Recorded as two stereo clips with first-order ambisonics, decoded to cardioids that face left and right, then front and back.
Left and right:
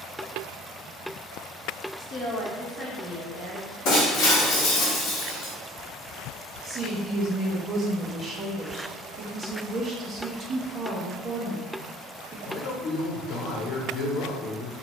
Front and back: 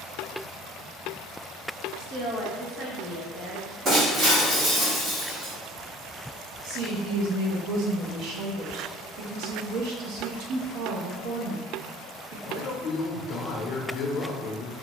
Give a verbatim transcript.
Still at the center of seeing he was near the bosom of his shoulders, because he wished to see too far before him. I hope we don't die or give up.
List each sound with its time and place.
2.0 s a woman speaking: 155° left, 1.3 m
3.9 s breaking glass: 120° left, 1.9 m
6.6 s a woman speaking: 165° right, 1.0 m
12.4 s a man speaking: 55° left, 0.8 m